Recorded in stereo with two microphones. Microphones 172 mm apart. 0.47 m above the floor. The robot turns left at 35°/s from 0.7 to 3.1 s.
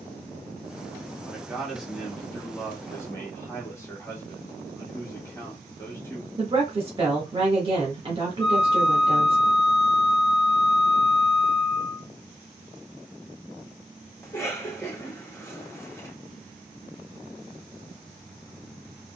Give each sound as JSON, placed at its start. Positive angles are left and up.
{"t": 1.2, "sound": "a man speaking", "side_deg": -5, "distance_m": 1.0}
{"t": 6.4, "sound": "a woman speaking", "side_deg": -30, "distance_m": 1.1}
{"t": 8.4, "sound": "a flute", "side_deg": 25, "distance_m": 1.3}
{"t": 14.2, "sound": "a cough", "side_deg": 15, "distance_m": 1.0}